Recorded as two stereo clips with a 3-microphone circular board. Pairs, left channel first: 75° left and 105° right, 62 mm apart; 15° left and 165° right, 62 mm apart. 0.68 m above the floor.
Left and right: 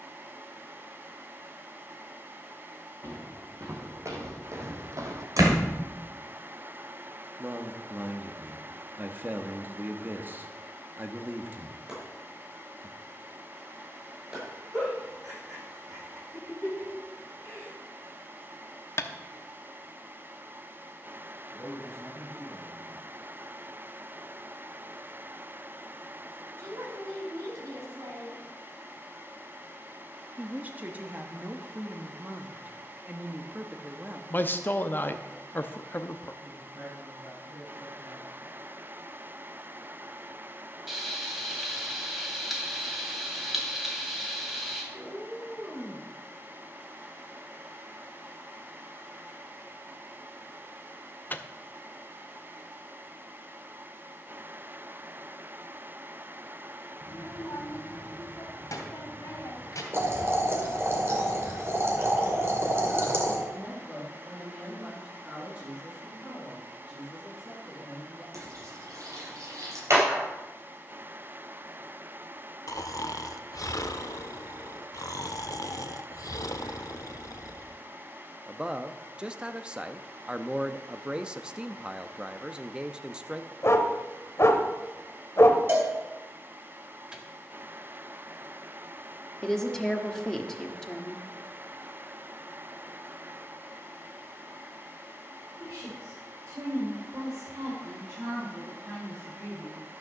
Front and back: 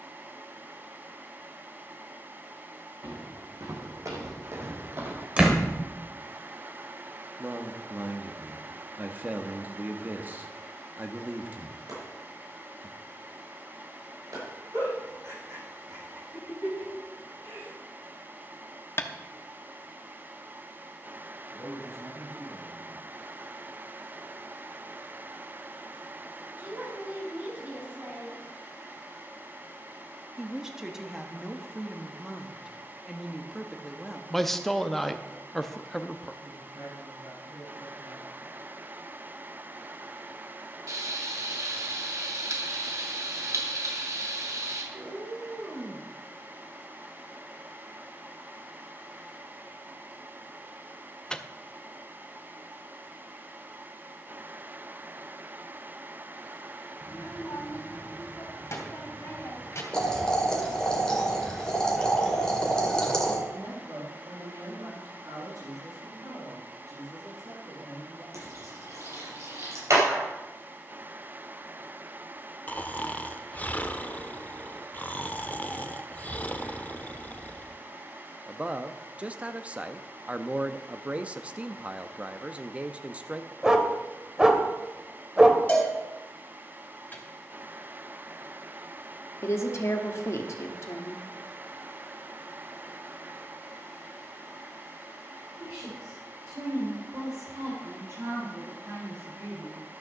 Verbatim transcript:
Love blinded me. I fell into the abyss. I believed him. Oh, there's nothing here. Do not believe me to be a slave. He wished her to have no freedom of mind, and he knew perfectly well. My stall and I are forever apart. In that book, when the man left to follow Jesus, he followed. Jesus accepted him and died. Above, just out of sight, are moored a brace of steam pile drivers engaged in strength. It is a terrible fate you determine. Wishes, turning your false head when I travel with the kindness of beauty,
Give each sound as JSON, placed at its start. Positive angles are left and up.
{"t": 3.0, "sound": "footsteps", "azimuth_deg": -150, "distance_m": 3.0}
{"t": 5.4, "sound": "a door slam", "azimuth_deg": -95, "distance_m": 2.0}
{"t": 7.4, "sound": "a man speaking", "azimuth_deg": -130, "distance_m": 1.0}
{"t": 11.9, "sound": "chopping", "azimuth_deg": -175, "distance_m": 6.0}
{"t": 14.7, "sound": "a giggle", "azimuth_deg": -130, "distance_m": 7.0}
{"t": 19.0, "sound": "tapping", "azimuth_deg": 50, "distance_m": 0.8}
{"t": 21.5, "sound": "a man speaking", "azimuth_deg": -160, "distance_m": 4.5}
{"t": 26.6, "sound": "a woman speaking", "azimuth_deg": -105, "distance_m": 4.0}
{"t": 30.4, "sound": "a woman speaking", "azimuth_deg": -95, "distance_m": 1.1}
{"t": 34.3, "sound": "a man speaking", "azimuth_deg": 95, "distance_m": 0.6}
{"t": 36.4, "sound": "a man speaking", "azimuth_deg": -150, "distance_m": 6.5}
{"t": 40.9, "sound": "frying", "azimuth_deg": 170, "distance_m": 2.5}
{"t": 44.9, "sound": "a cat meowing", "azimuth_deg": 165, "distance_m": 2.5}
{"t": 51.3, "sound": "a microwave", "azimuth_deg": 80, "distance_m": 0.5}
{"t": 57.0, "sound": "a child speaking", "azimuth_deg": 50, "distance_m": 2.5}
{"t": 59.9, "sound": "boiling", "azimuth_deg": -65, "distance_m": 2.0}
{"t": 63.5, "sound": "a woman speaking", "azimuth_deg": -165, "distance_m": 6.5}
{"t": 68.3, "sound": "frying", "azimuth_deg": -135, "distance_m": 5.0}
{"t": 69.9, "sound": "a clap", "azimuth_deg": -140, "distance_m": 3.5}
{"t": 72.7, "sound": "snoring", "azimuth_deg": 75, "distance_m": 0.6}
{"t": 78.5, "sound": "a man speaking", "azimuth_deg": -145, "distance_m": 0.5}
{"t": 83.6, "sound": "a dog barking", "azimuth_deg": 115, "distance_m": 1.2}
{"t": 85.7, "sound": "a cowbell", "azimuth_deg": -55, "distance_m": 3.5}
{"t": 87.1, "sound": "a microwave", "azimuth_deg": -30, "distance_m": 1.3}
{"t": 89.4, "sound": "a woman speaking", "azimuth_deg": -5, "distance_m": 1.3}
{"t": 95.6, "sound": "a woman speaking", "azimuth_deg": -140, "distance_m": 2.5}
{"t": 97.8, "sound": "a woman speaking", "azimuth_deg": -145, "distance_m": 7.0}